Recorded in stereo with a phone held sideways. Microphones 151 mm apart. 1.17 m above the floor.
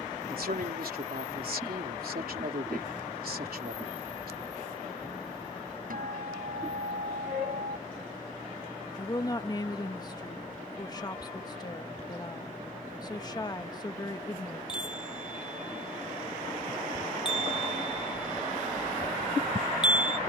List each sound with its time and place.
0.3 s a man speaking: 80° right
5.9 s a guitar: 70° right (ahead or behind)
9.0 s a woman speaking: 25° left (ahead or behind)
14.7 s a chime: 35° left (ahead or behind)